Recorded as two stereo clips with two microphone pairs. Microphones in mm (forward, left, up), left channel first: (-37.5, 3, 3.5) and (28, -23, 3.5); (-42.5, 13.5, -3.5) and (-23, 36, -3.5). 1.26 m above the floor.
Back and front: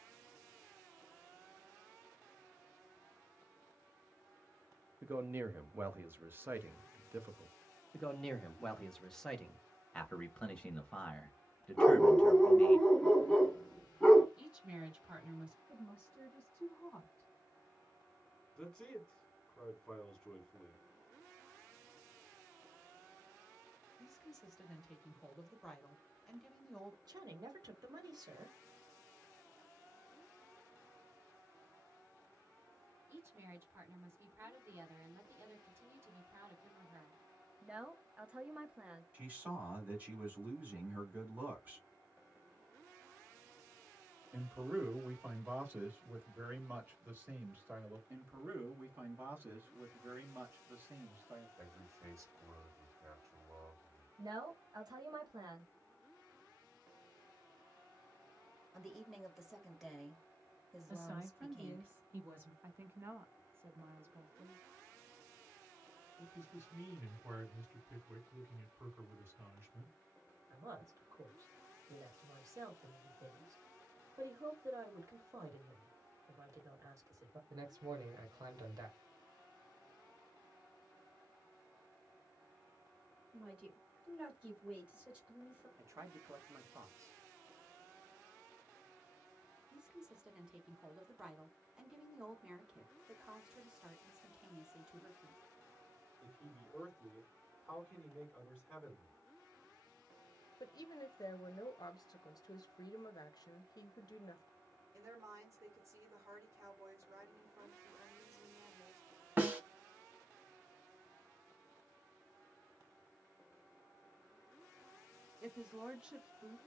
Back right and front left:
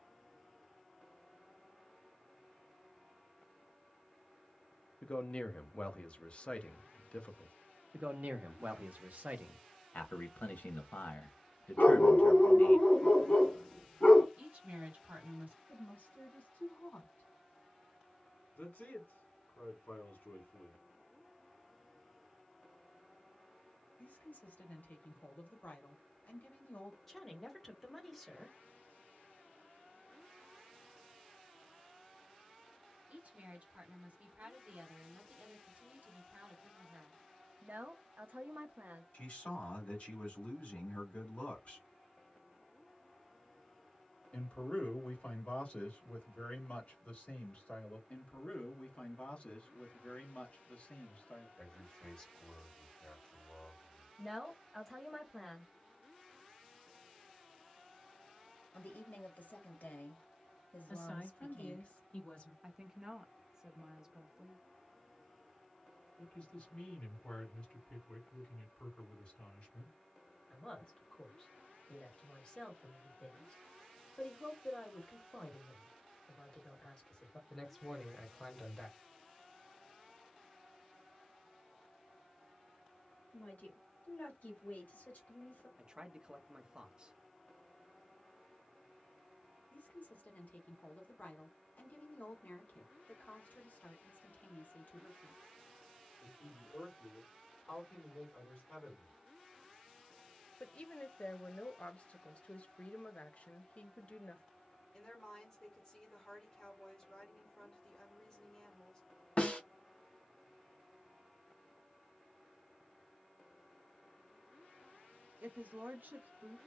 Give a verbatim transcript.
To go near him while he is reciting is difficult. To go near him while he is reciting. After replenishing the fire, determined to remain. Each marriage partner must. The mustard is too hot. That's it, cried Files joyfully. This consisted in taking hold of the bridle and giving the old. Channing never took the money, sir. Each marriage partner must be proud of the other and let the other continue to be proud of him or her. No, I'll tell you my plan. She saw that she was losing her good looks. In Peru, we find vases with very much the same style of. In Peru, we find vases with very much the same style. Every face glowed with natural love. No, I'll tell you my plan. On the evening of the second day, his lungs Aside from became. This, he was. I think not, said Miles gruffly. What does this mean? Inquired Mister Pickwick, looking at Perker with astonishment. I must, of course, be left to myself in many things, but he hoped that I would confide in him if I did not ask his advice. The next morning I climbed on deck. My dear, do not give way to such gloomy thoughts. I tried to collect my thoughts. These consisted in taking hold of the bridle and giving the old mare a kick that caused her to start instantaneously to her feet. If he be earthly, how can he make others heavenly? But even if there were no obstacles to his freedom of action, he would do nothing. In their minds, they could see the hardy cowboys riding in front of the unreasoning animals. If his lordship's boots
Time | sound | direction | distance
5.0 | a man speaking | 85° right | 0.5 m
7.9 | a man speaking | 75° left | 0.7 m
9.9 | a man speaking | 125° right | 1.0 m
11.8 | a dog barking | 120° right | 1.4 m
14.4 | a woman speaking | 45° left | 1.1 m
15.7 | a woman speaking | 130° right | 1.2 m
18.6 | a man speaking | 120° right | 1.5 m
24.0 | a woman speaking | 115° right | 1.1 m
27.1 | a woman speaking | 45° right | 1.0 m
33.1 | a woman speaking | 30° left | 1.1 m
37.6 | a woman speaking | 50° left | 0.6 m
39.1 | a man speaking | 90° right | 1.6 m
44.3 | a man speaking | 85° right | 1.5 m
48.1 | a man speaking | 85° right | 1.1 m
51.6 | a man speaking | 65° right | 1.5 m
54.2 | a woman speaking | 40° right | 1.1 m
58.7 | a woman speaking | 110° right | 1.2 m
60.9 | a woman speaking | 85° right | 1.5 m
62.6 | a woman speaking | 5° left | 0.6 m
66.2 | a man speaking | 80° right | 1.7 m
70.5 | a woman speaking | 65° right | 1.4 m
77.5 | a man speaking | 45° right | 1.0 m
83.3 | a woman speaking | 100° right | 1.7 m
85.8 | a man speaking | 5° left | 0.6 m
89.7 | a woman speaking | 100° right | 1.1 m
96.2 | a man speaking | 95° right | 1.4 m
100.6 | a woman speaking | straight behind | 0.5 m
104.9 | a woman speaking | 65° right | 1.3 m
109.4 | a snare drum | 85° right | 0.8 m
115.4 | a woman speaking | 55° left | 0.7 m